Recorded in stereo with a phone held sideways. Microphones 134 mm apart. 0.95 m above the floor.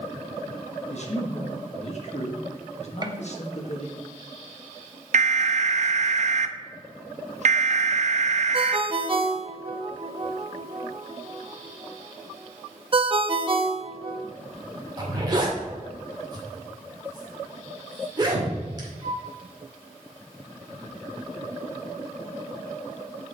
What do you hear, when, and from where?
0.9 s a man speaking: 55° left (ahead or behind), 1.5 m
3.0 s a gunshot: 30° right (ahead or behind), 0.6 m
5.1 s an alarm: 60° right (ahead or behind), 0.5 m
8.5 s a ringtone: 40° right (ahead or behind), 0.6 m
15.0 s a zipper: 30° right (ahead or behind), 2 m
19.0 s a flute: 35° right (ahead or behind), 2.5 m